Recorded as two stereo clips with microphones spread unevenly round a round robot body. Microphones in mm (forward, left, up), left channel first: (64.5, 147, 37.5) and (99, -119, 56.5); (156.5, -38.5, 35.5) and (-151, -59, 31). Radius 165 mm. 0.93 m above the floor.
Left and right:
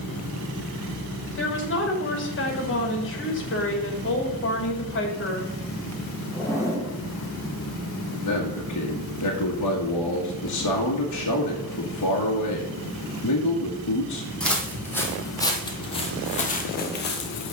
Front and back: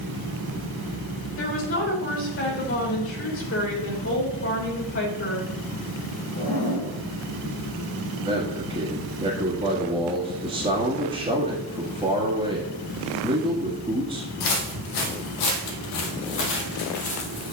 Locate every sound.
1.4 s a woman speaking: 55° left, 2.5 m
6.3 s a zipper: 20° left, 3.5 m
8.2 s a man speaking: 110° left, 1.5 m
14.4 s footsteps: 10° left, 1.9 m; by 17.5 s 75° left, 1.2 m